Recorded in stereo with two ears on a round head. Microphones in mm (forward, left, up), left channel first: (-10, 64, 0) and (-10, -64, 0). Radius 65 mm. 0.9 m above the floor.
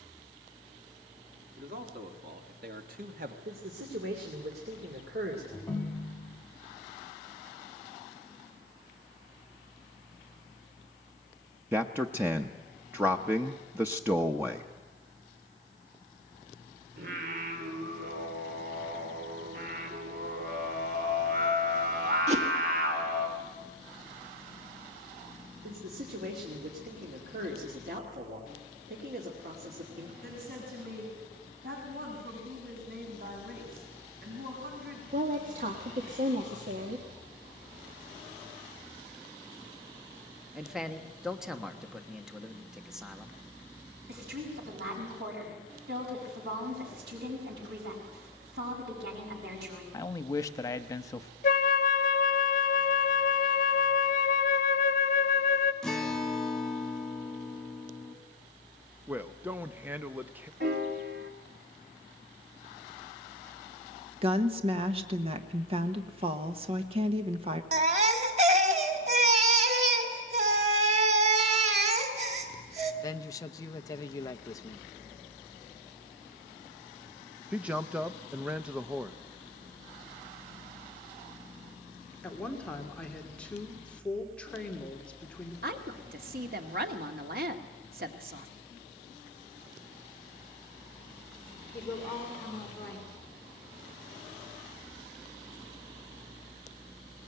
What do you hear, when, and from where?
1.6 s a man speaking: 65° right (ahead or behind), 3 m; by 3.4 s 60° right (ahead or behind), 1.5 m
3.5 s a man speaking: 80° right, 2.5 m
5.5 s a ringtone: 10° left (ahead or behind), 1.4 m
11.7 s a man speaking: 15° right (ahead or behind), 0.6 m
17.0 s singing: 70° right (ahead or behind), 3.5 m
22.3 s a whoosh: 50° right (ahead or behind), 1.8 m
25.6 s a man speaking: 70° right (ahead or behind), 3 m
30.2 s a woman speaking: 80° right, 7.5 m
35.1 s a woman speaking: 55° right (ahead or behind), 1.8 m
40.5 s a man speaking: 5° right (ahead or behind), 1.3 m
44.1 s a woman speaking: 85° right, 7 m
49.9 s a man speaking: 20° left (ahead or behind), 0.9 m
51.4 s a flute: 60° left (ahead or behind), 1.0 m
55.8 s a guitar: 5° left (ahead or behind), 0.9 m
59.1 s a man speaking: 15° right (ahead or behind), 0.8 m
60.6 s a piano: 70° right (ahead or behind), 1.7 m
64.2 s a woman speaking: 40° right (ahead or behind), 1.1 m
67.7 s a baby crying: 45° right (ahead or behind), 1.5 m
73.0 s a man speaking: 25° left (ahead or behind), 0.9 m
77.5 s a man speaking: 10° right (ahead or behind), 0.5 m
82.2 s a woman speaking: 10° left (ahead or behind), 2 m
85.6 s a woman speaking: 70° right (ahead or behind), 1.8 m
91.7 s a woman speaking: 20° left (ahead or behind), 3.5 m